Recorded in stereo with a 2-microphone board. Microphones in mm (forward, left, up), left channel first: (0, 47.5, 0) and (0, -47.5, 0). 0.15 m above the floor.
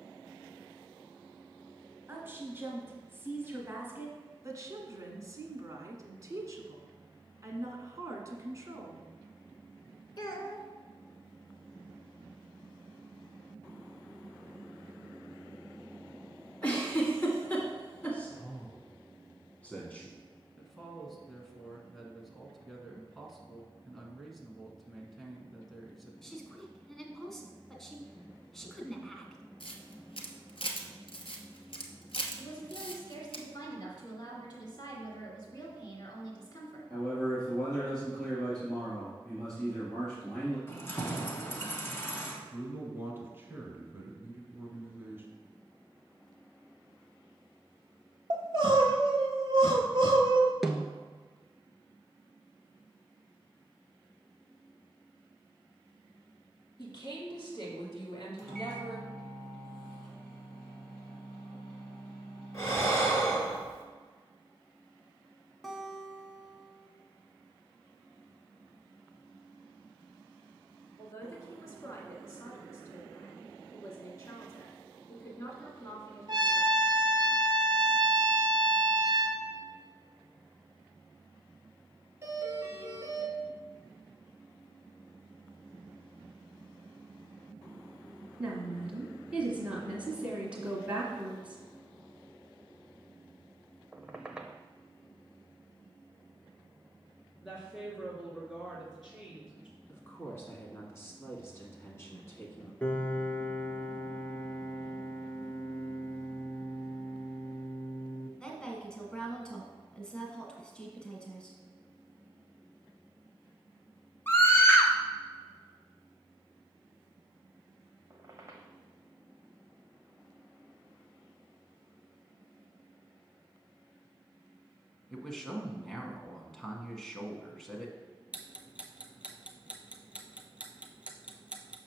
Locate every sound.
2.1 s a woman speaking: 25° right (ahead or behind), 1.7 m
4.4 s a woman speaking: 35° right (ahead or behind), 1.2 m
10.2 s a child speaking: 50° left (ahead or behind), 0.9 m
16.6 s a giggle: 20° left (ahead or behind), 1.8 m
18.1 s a man speaking: 15° left (ahead or behind), 1.1 m
20.6 s a man speaking: 5° left (ahead or behind), 1.3 m
26.2 s a woman speaking: 5° left (ahead or behind), 1.1 m
29.6 s a camera shutter: 70° left (ahead or behind), 1.0 m
32.4 s a woman speaking: 45° left (ahead or behind), 2.0 m
36.9 s a man speaking: 10° left (ahead or behind), 3 m
40.7 s keys jangling: 25° left (ahead or behind), 1.1 m
42.5 s a man speaking: 25° right (ahead or behind), 1.6 m
48.3 s crying: 55° right (ahead or behind), 1.0 m
50.6 s a snare drum: centre (ahead or behind), 0.8 m
56.8 s a woman speaking: 45° left (ahead or behind), 1.8 m
58.4 s a microwave: 10° left (ahead or behind), 2.5 m
62.5 s breathing: 35° left (ahead or behind), 2.0 m
65.6 s a guitar: 5° left (ahead or behind), 0.8 m
71.0 s a man speaking: 35° left (ahead or behind), 1.7 m
76.3 s a trumpet: 55° right (ahead or behind), 1.4 m
82.2 s a doorbell: 25° right (ahead or behind), 1.9 m
88.4 s a woman speaking: 15° right (ahead or behind), 1.5 m
93.9 s a squeak: 15° right (ahead or behind), 0.6 m
97.4 s a woman speaking: centre (ahead or behind), 2.5 m
99.9 s a woman speaking: 30° left (ahead or behind), 1.7 m
102.8 s a piano: 15° left (ahead or behind), 0.6 m
108.4 s a woman speaking: 10° left (ahead or behind), 1.3 m
114.3 s a scream: 25° left (ahead or behind), 1.1 m
118.1 s a squeak: 35° right (ahead or behind), 1.6 m
125.1 s a man speaking: 5° left (ahead or behind), 1.1 m
128.3 s ticking: 10° right (ahead or behind), 0.8 m